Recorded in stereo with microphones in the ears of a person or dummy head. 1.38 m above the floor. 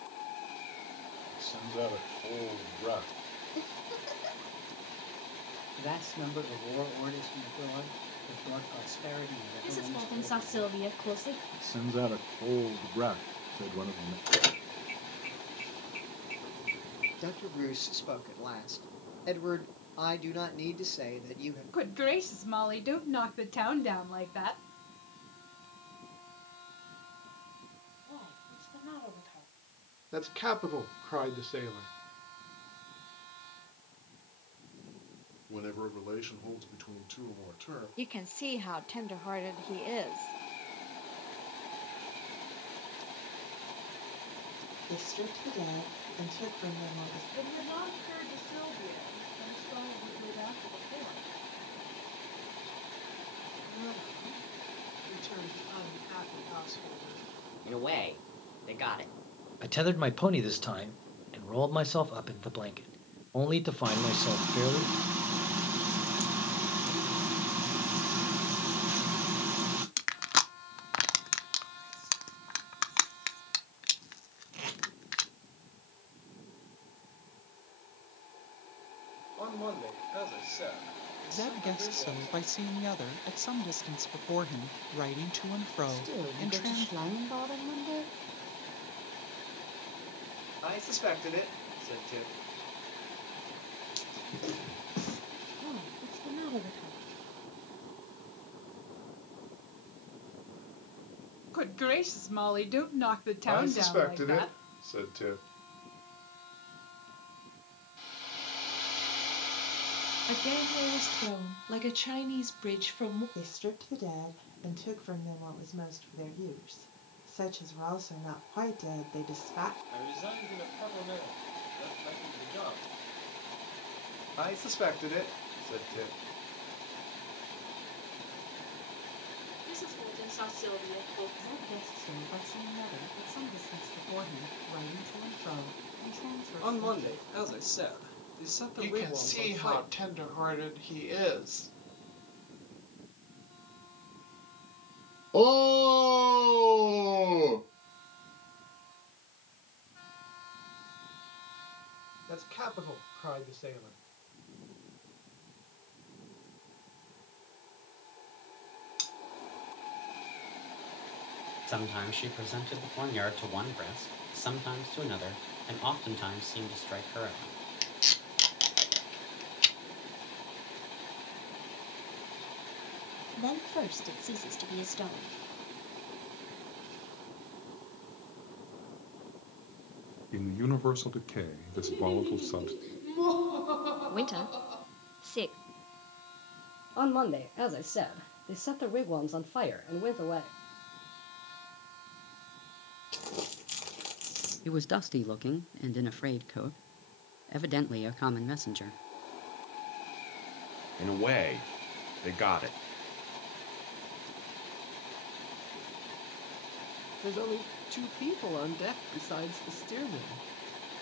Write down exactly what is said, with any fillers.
Sends out a cold breath. Vast numbers of war orders from abroad have brought prosperity and the Missus Bolton saw Sylvia closely. Sends out a cold breath, said one of them. Doctor Bruce spoke at last. Edward, I do not need to say that you have... Good gracious, Molly, don't knock the town down like that. Why? What's the matter with her? That's capital, cried the sailor. Whenever a relation holds between two or more terms... You can see how tender-hearted he is. They stripped the dead and took from them what was... It had not occurred to Sylvia that a skull would live after the killing. Well, returned the unhappy householder. In a way, they got it. I tethered my pony this time and rolled myself up in the blanket, only to find myself fairly... On Monday, as I said... Zeb guessed so by seeing the other at some distance before him, riding to and fro. Still, you and go trans- to Schlangenbad on Monday? I suspected it, said Tip. Why? What's the matter with her? Good gracious, Molly, don't knock the town I down like that. I suspected it, said Tip. A gangway was thrown, like a Chinese bridge from... They stripped the dead and took from them what was most for their use. Such as were also not quite dead, they dispatched... I resigned in a proper manner. That lightened the job. I suspected it, said Tip. Missus Bolton saw Sylvia close... Zeb guessed so by seeing the other at some distance before him, riding to and fro, and transverse... On Monday, as I said... They set the you can see how tender-hearted he is. Oh! That's capital, cried the sailor. Sometimes she presented the poignard to one breast, sometimes to another, and oftentimes seemed to strike her own. Then first it ceases to be a stone. In the universal decay, this volatile substance... Winter. Sick. On Monday, as I said, they set the wigwams on fire and went away. He was dusty looking and in a frayed coat, evidently a common messenger. In a way, they got it. There's only two people on deck besides the steersman.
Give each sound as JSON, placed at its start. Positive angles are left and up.
{"t": 1.3, "sound": "a man speaking", "side_deg": 25, "distance_m": 3.5}
{"t": 3.5, "sound": "a giggle", "side_deg": 85, "distance_m": 2.5}
{"t": 5.8, "sound": "a man speaking", "side_deg": 40, "distance_m": 1.6}
{"t": 9.6, "sound": "a woman speaking", "side_deg": 45, "distance_m": 1.2}
{"t": 11.5, "sound": "a man speaking", "side_deg": -10, "distance_m": 0.7}
{"t": 14.3, "sound": "an alarm", "side_deg": 80, "distance_m": 3.5}
{"t": 17.2, "sound": "a man speaking", "side_deg": 50, "distance_m": 2.0}
{"t": 21.7, "sound": "a woman speaking", "side_deg": 65, "distance_m": 1.3}
{"t": 28.1, "sound": "a woman speaking", "side_deg": 45, "distance_m": 4.5}
{"t": 30.1, "sound": "a man speaking", "side_deg": -5, "distance_m": 1.4}
{"t": 35.5, "sound": "a man speaking", "side_deg": 65, "distance_m": 3.0}
{"t": 38.0, "sound": "a woman speaking", "side_deg": 0, "distance_m": 0.8}
{"t": 44.9, "sound": "a woman speaking", "side_deg": 85, "distance_m": 3.5}
{"t": 47.3, "sound": "a woman speaking", "side_deg": 50, "distance_m": 3.0}
{"t": 53.7, "sound": "a woman speaking", "side_deg": 85, "distance_m": 4.0}
{"t": 57.6, "sound": "a man speaking", "side_deg": 55, "distance_m": 2.5}
{"t": 59.6, "sound": "a man speaking", "side_deg": 10, "distance_m": 0.9}
{"t": 63.9, "sound": "frying", "side_deg": 0, "distance_m": 0.7}
{"t": 70.0, "sound": "crushing", "side_deg": 65, "distance_m": 0.6}
{"t": 74.5, "sound": "tape being pulled", "side_deg": -35, "distance_m": 0.7}
{"t": 79.4, "sound": "a man speaking", "side_deg": 15, "distance_m": 3.5}
{"t": 81.3, "sound": "a woman speaking", "side_deg": 45, "distance_m": 0.6}
{"t": 85.9, "sound": "a woman speaking", "side_deg": -10, "distance_m": 0.7}
{"t": 90.6, "sound": "a man speaking", "side_deg": 65, "distance_m": 3.0}
{"t": 94.0, "sound": "footsteps", "side_deg": 50, "distance_m": 2.0}
{"t": 95.6, "sound": "a woman speaking", "side_deg": -35, "distance_m": 0.6}
{"t": 101.5, "sound": "a woman speaking", "side_deg": 80, "distance_m": 1.4}
{"t": 103.5, "sound": "a man speaking", "side_deg": 60, "distance_m": 4.5}
{"t": 108.0, "sound": "a hair dryer", "side_deg": 40, "distance_m": 4.0}
{"t": 110.3, "sound": "a woman speaking", "side_deg": 45, "distance_m": 2.5}
{"t": 113.3, "sound": "a woman speaking", "side_deg": 85, "distance_m": 1.6}
{"t": 119.9, "sound": "a man speaking", "side_deg": 35, "distance_m": 3.0}
{"t": 124.4, "sound": "a man speaking", "side_deg": 45, "distance_m": 1.9}
{"t": 129.7, "sound": "a woman speaking", "side_deg": 65, "distance_m": 5.0}
{"t": 131.4, "sound": "a woman speaking", "side_deg": 75, "distance_m": 1.5}
{"t": 136.6, "sound": "a man speaking", "side_deg": 80, "distance_m": 2.5}
{"t": 138.8, "sound": "a woman speaking", "side_deg": 60, "distance_m": 5.0}
{"t": 145.3, "sound": "a shout", "side_deg": 15, "distance_m": 0.9}
{"t": 152.3, "sound": "a man speaking", "side_deg": 60, "distance_m": 4.5}
{"t": 159.0, "sound": "cutlery clinking", "side_deg": 45, "distance_m": 0.7}
{"t": 161.7, "sound": "a man speaking", "side_deg": 5, "distance_m": 2.5}
{"t": 167.8, "sound": "tape being pulled", "side_deg": 60, "distance_m": 1.6}
{"t": 173.4, "sound": "a woman speaking", "side_deg": 60, "distance_m": 1.9}
{"t": 180.3, "sound": "a man speaking", "side_deg": 55, "distance_m": 1.1}
{"t": 181.7, "sound": "laughter", "side_deg": 55, "distance_m": 3.0}
{"t": 184.1, "sound": "a woman speaking", "side_deg": -5, "distance_m": 0.9}
{"t": 187.0, "sound": "a man speaking", "side_deg": 45, "distance_m": 0.8}
{"t": 193.1, "sound": "crumpling", "side_deg": 35, "distance_m": 1.9}
{"t": 194.7, "sound": "a man speaking", "side_deg": 55, "distance_m": 0.5}
{"t": 201.0, "sound": "a man speaking", "side_deg": 50, "distance_m": 0.9}
{"t": 207.2, "sound": "a woman speaking", "side_deg": 35, "distance_m": 0.6}